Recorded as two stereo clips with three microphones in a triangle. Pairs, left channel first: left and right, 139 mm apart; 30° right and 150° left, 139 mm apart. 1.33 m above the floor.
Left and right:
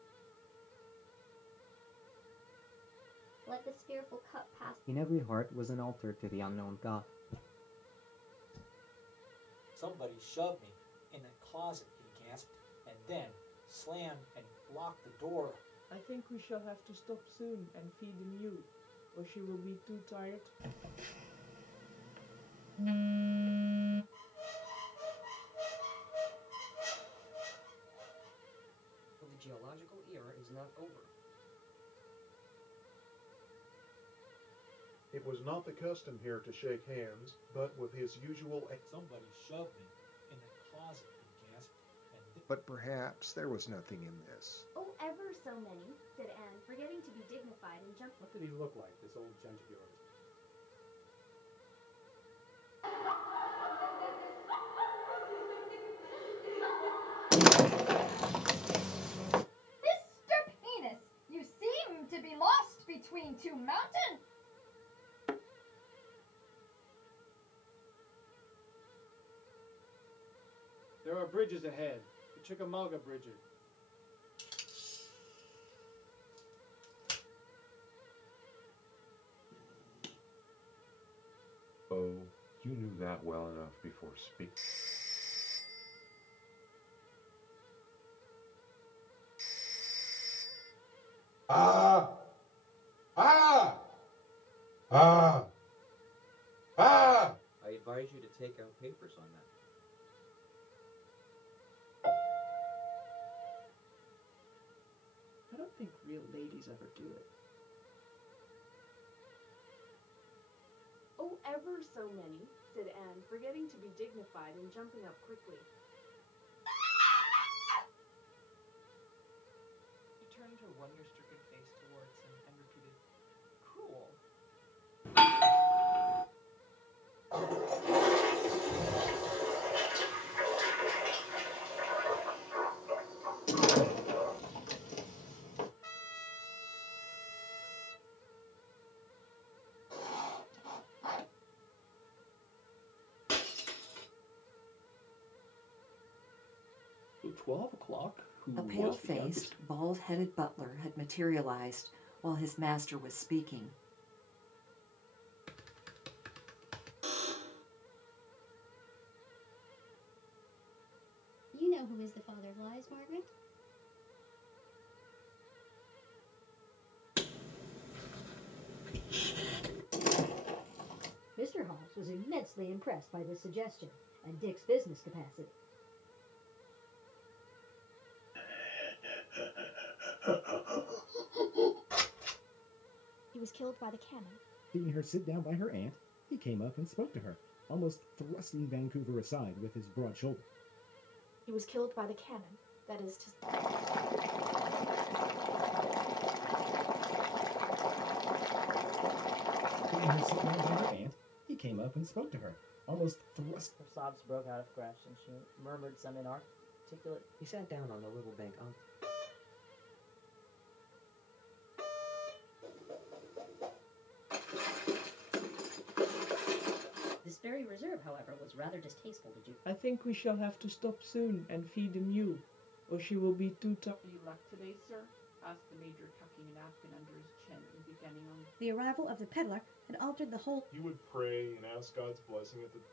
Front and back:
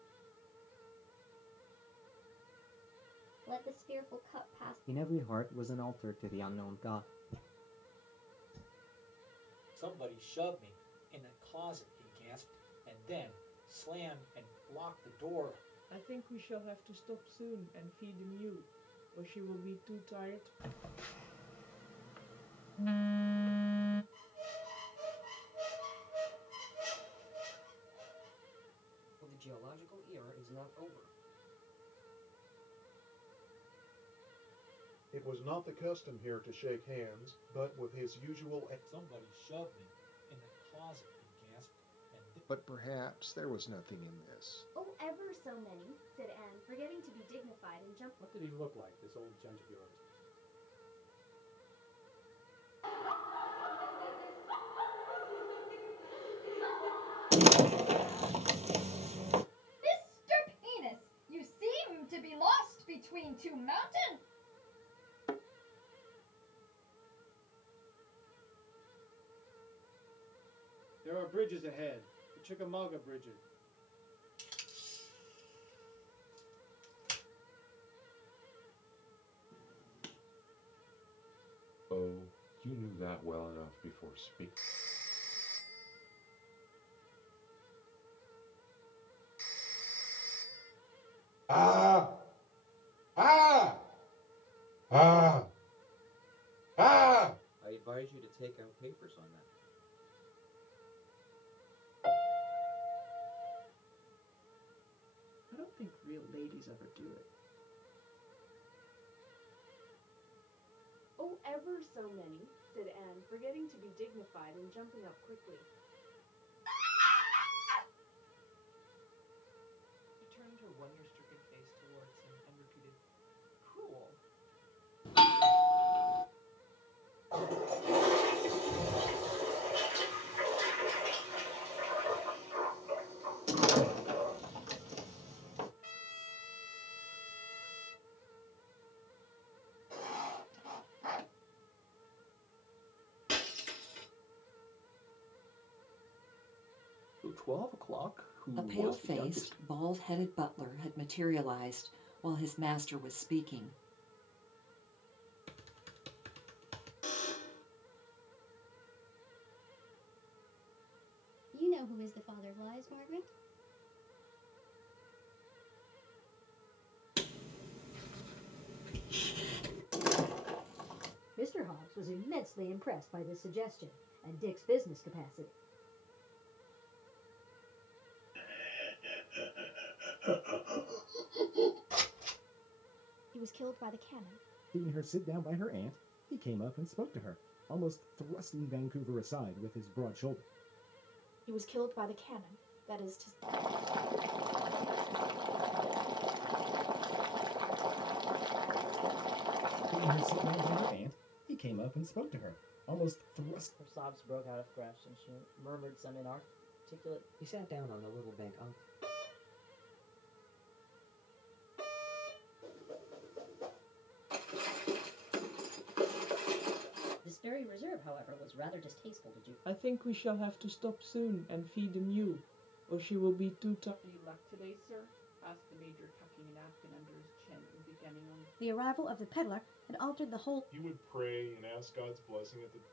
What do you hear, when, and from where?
3.5 s a woman speaking: 170° right, 2.5 m
4.9 s a man speaking: 25° left, 0.6 m
6.2 s a whoosh: 125° left, 0.6 m
9.8 s a man speaking: 165° left, 4 m
15.9 s a woman speaking: 160° left, 1.9 m
20.6 s a phone buzzing: 110° right, 0.8 m
24.1 s a squeak: 160° left, 2.5 m
29.2 s a man speaking: 175° right, 3 m
35.1 s a man speaking: 170° left, 4 m
38.9 s a man speaking: 175° left, 3 m
42.5 s a man speaking: 20° left, 0.6 m
44.8 s a woman speaking: 170° left, 1.7 m
48.2 s a man speaking: 155° right, 1.1 m
52.8 s laughter: 30° left, 0.8 m
57.3 s a door slam: 175° right, 0.6 m
59.8 s a shout: 160° left, 1.0 m
65.3 s a thud: 5° right, 0.7 m
71.0 s a man speaking: 175° left, 1.8 m
74.4 s tape being pulled: 145° left, 2.5 m
79.5 s writing: 50° left, 1.2 m
81.9 s a man speaking: 20° left, 0.9 m
84.6 s a phone ringing: 105° right, 0.9 m
91.5 s a scream: 155° left, 3 m
97.6 s a man speaking: 165° right, 3 m
102.0 s a piano: 155° right, 1.5 m
105.5 s a woman speaking: 155° right, 2 m
111.2 s a woman speaking: straight behind, 2.5 m
116.7 s a scream: 135° left, 2.5 m
120.2 s a woman speaking: 175° left, 3 m
125.0 s a doorbell: 15° left, 0.7 m
127.3 s a toilet flushing: 170° right, 2.5 m
133.5 s a door slam: 115° left, 1.5 m
135.8 s a trumpet: 155° left, 1.3 m
139.9 s writing: 145° left, 3 m
143.3 s breaking glass: 160° left, 3 m
147.2 s a man speaking: 85° left, 1.4 m
148.6 s a woman speaking: 160° right, 1.2 m
155.5 s typing on a keyboard: 175° right, 1.0 m
157.0 s a buzzer: 50° right, 0.5 m
161.5 s a woman speaking: 120° left, 1.2 m
167.2 s writing: 165° right, 3.5 m
169.9 s a door slam: 65° left, 1.4 m
171.4 s a woman speaking: 145° right, 1.0 m
178.3 s laughter: 165° left, 2.5 m
181.9 s scissors: 170° left, 4 m
183.3 s a woman speaking: 125° left, 0.7 m
184.7 s a man speaking: 85° left, 0.5 m
191.5 s a woman speaking: 165° right, 2.0 m
193.4 s boiling: 130° left, 0.7 m
199.9 s a man speaking: 60° right, 0.8 m
203.8 s a man speaking: 160° right, 3.5 m
207.4 s a man speaking: 165° right, 4 m
209.0 s a doorbell: 170° right, 3.5 m
212.6 s a whoosh: 155° right, 2 m
214.3 s dishes clattering: 165° right, 3.5 m
217.2 s a woman speaking: 160° right, 3.5 m
219.7 s a woman speaking: 100° left, 1.0 m
224.0 s a woman speaking: 175° left, 1.9 m
228.6 s a woman speaking: 90° right, 0.5 m
230.7 s a man speaking: 160° left, 3.5 m